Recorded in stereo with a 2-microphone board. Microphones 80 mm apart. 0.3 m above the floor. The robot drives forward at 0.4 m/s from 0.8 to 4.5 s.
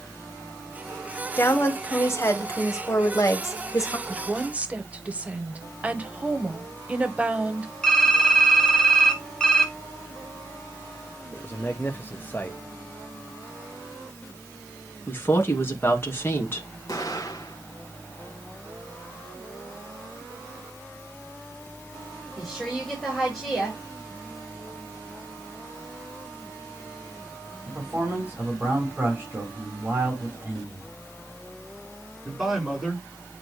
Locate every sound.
1.4 s a woman speaking: 30° left (ahead or behind), 1.6 m; by 4.0 s 40° left (ahead or behind), 1.3 m
4.1 s a woman speaking: 15° right (ahead or behind), 1.1 m
7.8 s typing on a keyboard: 5° left (ahead or behind), 1.9 m
11.3 s a man speaking: 25° left (ahead or behind), 0.9 m
15.1 s a woman speaking: 30° left (ahead or behind), 2.5 m
16.9 s an explosion: 50° left (ahead or behind), 2.5 m
22.4 s a woman speaking: 5° left (ahead or behind), 5.5 m
27.7 s a man speaking: 25° right (ahead or behind), 3.5 m
32.2 s a man speaking: 5° right (ahead or behind), 7 m